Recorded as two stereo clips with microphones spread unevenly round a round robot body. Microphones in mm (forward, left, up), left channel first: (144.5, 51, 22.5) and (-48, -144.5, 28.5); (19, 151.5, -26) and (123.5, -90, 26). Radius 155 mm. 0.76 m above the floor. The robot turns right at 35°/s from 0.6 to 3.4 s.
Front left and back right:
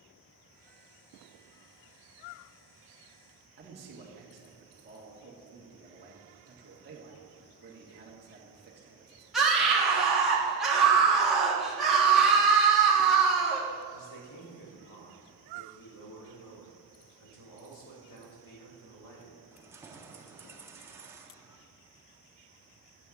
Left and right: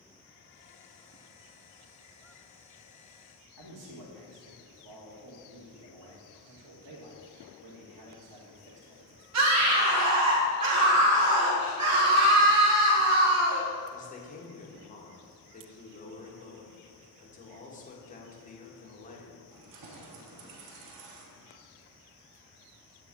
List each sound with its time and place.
3.6 s a man speaking: 80° right, 1.4 m
9.3 s a scream: 45° right, 1.2 m
13.9 s a man speaking: 55° left, 1.8 m
19.5 s keys jangling: 55° right, 0.9 m